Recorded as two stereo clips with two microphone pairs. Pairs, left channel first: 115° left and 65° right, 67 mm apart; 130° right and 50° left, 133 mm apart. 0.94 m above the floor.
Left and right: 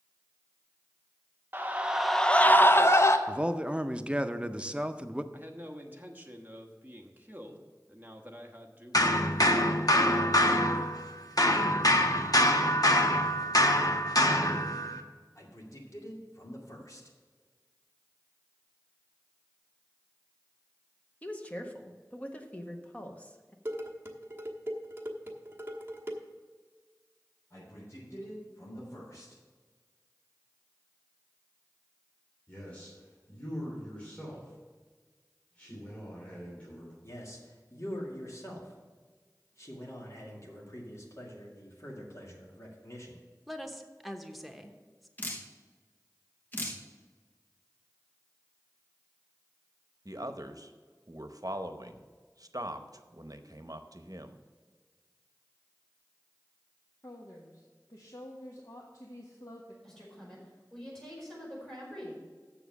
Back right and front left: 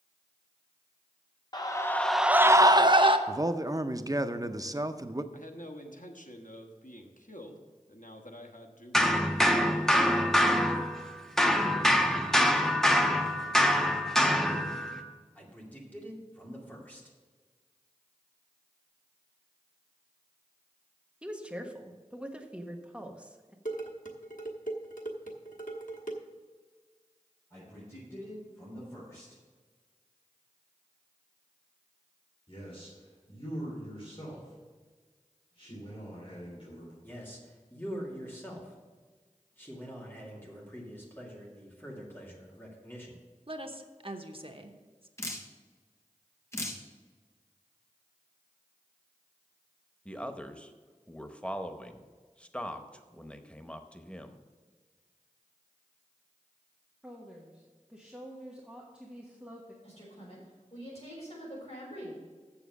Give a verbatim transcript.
With all the armies gathering in the south and what I had no intention of being killed, and now that I had to... I predicted it from the first. He was cheerful, but with a fevered pulse. I predicted it from the first. Yes, you're yourself. She went on adding to her... Yes, you're yourself. She went on adding to her previous pleasure the further pleasure of recognition. Let us, as you say... The others, who were following, stopped when they came up to him. Shoulders. The shoulders ought to be sloping. Mister Clement, will you take some of the cranberry?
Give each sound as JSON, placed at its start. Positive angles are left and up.
{"t": 1.5, "sound": "a scream", "azimuth_deg": -90, "distance_m": 0.6}
{"t": 3.3, "sound": "a man speaking", "azimuth_deg": 5, "distance_m": 0.5}
{"t": 5.3, "sound": "a man speaking", "azimuth_deg": -125, "distance_m": 1.1}
{"t": 8.9, "sound": "hammering", "azimuth_deg": 140, "distance_m": 0.8}
{"t": 15.3, "sound": "a man speaking", "azimuth_deg": 150, "distance_m": 2.0}
{"t": 21.2, "sound": "a woman speaking", "azimuth_deg": 105, "distance_m": 0.8}
{"t": 23.6, "sound": "dishes clattering", "azimuth_deg": -120, "distance_m": 1.1}
{"t": 27.5, "sound": "a man speaking", "azimuth_deg": 160, "distance_m": 4.0}
{"t": 32.5, "sound": "a man speaking", "azimuth_deg": -175, "distance_m": 2.5}
{"t": 37.0, "sound": "a man speaking", "azimuth_deg": 155, "distance_m": 2.0}
{"t": 43.5, "sound": "a woman speaking", "azimuth_deg": 25, "distance_m": 0.8}
{"t": 45.2, "sound": "dripping", "azimuth_deg": 165, "distance_m": 1.2}
{"t": 50.0, "sound": "a man speaking", "azimuth_deg": -45, "distance_m": 0.7}
{"t": 57.0, "sound": "a woman speaking", "azimuth_deg": 130, "distance_m": 1.3}
{"t": 59.8, "sound": "a woman speaking", "azimuth_deg": -165, "distance_m": 4.5}